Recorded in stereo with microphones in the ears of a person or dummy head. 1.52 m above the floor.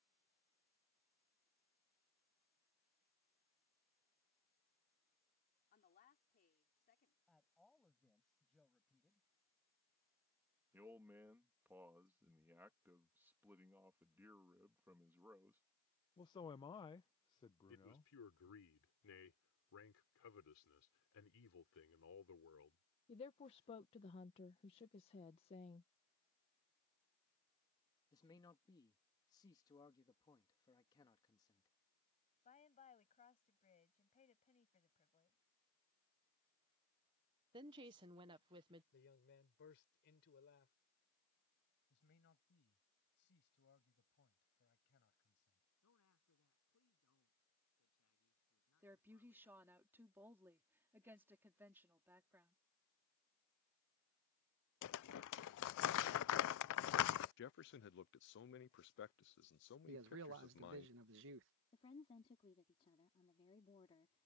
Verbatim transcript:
On the last page, second. At all events, Joe repeated. The old man paused in the act of splitting off a deer rib from his roast. Well, so am I, said Bruno. It was pure greed, nay, rank covetousness, an evil thing in all the world. He therefore spoke to the hunter, who shook his head, saying, This may not be. Cease to argue the point, for I cannot consent. By and by we crossed a bridge, and paid a penny for the privilege. Then Jason went up with me. The young man burst into a laugh. This may not be. Cease to argue the point, for I cannot consent. Don't after that. Please don't, said Shaggy. Their beauty shone out too boldly against a conventional background. Jefferson had looked at so many prospectuses and so many he pictures of mine. He has realized the vision of his youth. The friends then took leave of each other on the very border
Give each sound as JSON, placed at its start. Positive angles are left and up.
{"t": 5.7, "sound": "a woman speaking", "side_deg": 45}
{"t": 7.3, "sound": "a man speaking", "side_deg": 5}
{"t": 10.7, "sound": "a man speaking", "side_deg": -10}
{"t": 16.2, "sound": "a man speaking", "side_deg": 20}
{"t": 17.7, "sound": "a man speaking", "side_deg": 80}
{"t": 23.1, "sound": "a woman speaking", "side_deg": 35}
{"t": 28.1, "sound": "a man speaking", "side_deg": 25}
{"t": 32.5, "sound": "a woman speaking", "side_deg": 30}
{"t": 37.5, "sound": "a woman speaking", "side_deg": -25}
{"t": 38.9, "sound": "a man speaking", "side_deg": 60}
{"t": 41.9, "sound": "a man speaking", "side_deg": 60}
{"t": 45.8, "sound": "a man speaking", "side_deg": 85}
{"t": 48.8, "sound": "a woman speaking", "side_deg": -10}
{"t": 54.8, "sound": "crumpling", "side_deg": 70}
{"t": 57.4, "sound": "a man speaking", "side_deg": 60}
{"t": 59.9, "sound": "a man speaking", "side_deg": -65}
{"t": 61.7, "sound": "a woman speaking", "side_deg": 30}